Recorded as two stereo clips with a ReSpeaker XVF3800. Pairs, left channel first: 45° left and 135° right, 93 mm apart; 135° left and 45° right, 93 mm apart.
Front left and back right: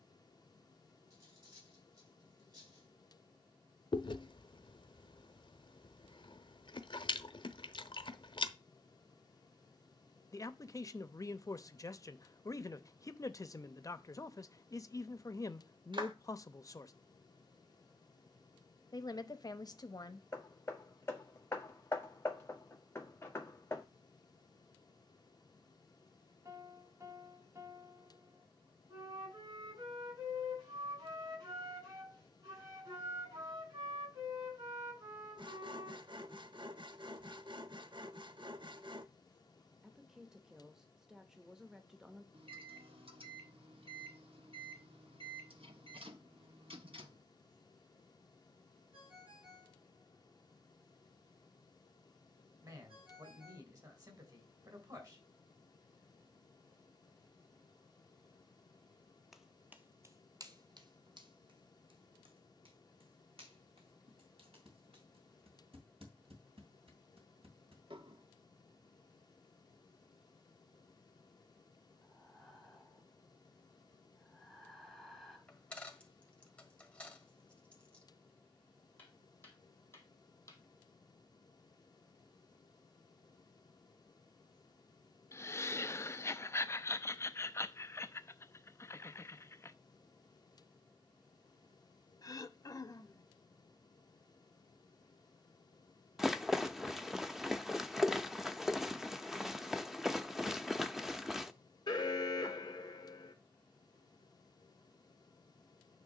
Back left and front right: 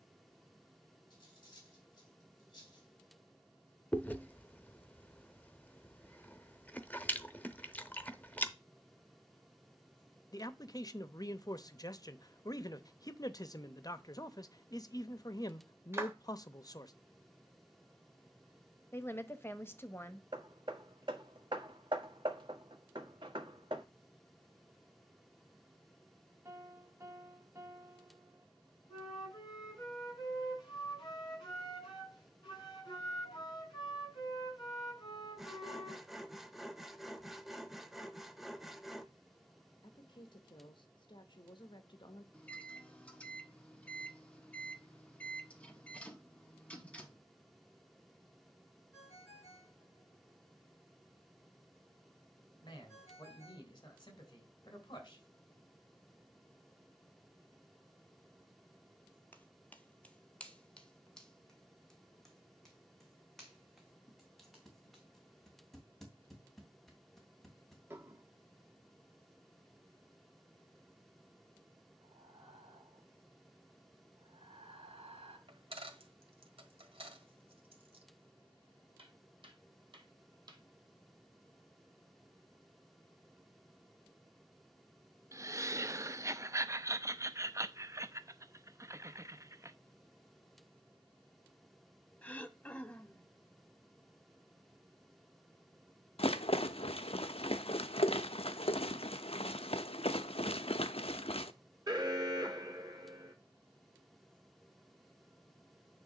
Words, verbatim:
The application of reinforced suggestion, or even of hypnotism in the doctor's office, is even for him no possible source. They limit their families to one. Statue was erected on a... Man, what you need is not sympathy, but a push.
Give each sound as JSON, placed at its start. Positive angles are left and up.
{"t": 1.1, "sound": "cutlery clinking", "azimuth_deg": 180, "distance_m": 3.5}
{"t": 3.9, "sound": "chewing", "azimuth_deg": 65, "distance_m": 0.7}
{"t": 10.3, "sound": "a man speaking", "azimuth_deg": 95, "distance_m": 0.7}
{"t": 15.9, "sound": "a clap", "azimuth_deg": -105, "distance_m": 1.1}
{"t": 18.9, "sound": "a woman speaking", "azimuth_deg": 75, "distance_m": 0.8}
{"t": 20.3, "sound": "hammering", "azimuth_deg": -15, "distance_m": 1.5}
{"t": 26.4, "sound": "a piano", "azimuth_deg": -90, "distance_m": 1.2}
{"t": 28.9, "sound": "a flute", "azimuth_deg": 180, "distance_m": 5.5}
{"t": 35.4, "sound": "sawing", "azimuth_deg": -130, "distance_m": 0.7}
{"t": 39.8, "sound": "a woman speaking", "azimuth_deg": 140, "distance_m": 0.9}
{"t": 42.3, "sound": "a microwave", "azimuth_deg": -150, "distance_m": 1.2}
{"t": 48.9, "sound": "a ringtone", "azimuth_deg": -160, "distance_m": 4.5}
{"t": 52.6, "sound": "a man speaking", "azimuth_deg": 175, "distance_m": 3.0}
{"t": 59.3, "sound": "footsteps", "azimuth_deg": 140, "distance_m": 0.8}
{"t": 64.4, "sound": "tape being pulled", "azimuth_deg": -140, "distance_m": 2.5}
{"t": 67.9, "sound": "dishes clattering", "azimuth_deg": -110, "distance_m": 1.3}
{"t": 72.0, "sound": "breathing", "azimuth_deg": -40, "distance_m": 3.0}
{"t": 75.5, "sound": "a dropped coin", "azimuth_deg": -30, "distance_m": 1.6}
{"t": 79.0, "sound": "footsteps", "azimuth_deg": -25, "distance_m": 2.5}
{"t": 85.3, "sound": "laughter", "azimuth_deg": 0, "distance_m": 0.6}
{"t": 92.2, "sound": "throat clearing", "azimuth_deg": 70, "distance_m": 0.6}
{"t": 96.2, "sound": "a rattle", "azimuth_deg": 140, "distance_m": 0.6}
{"t": 101.9, "sound": "an alarm", "azimuth_deg": 0, "distance_m": 1.7}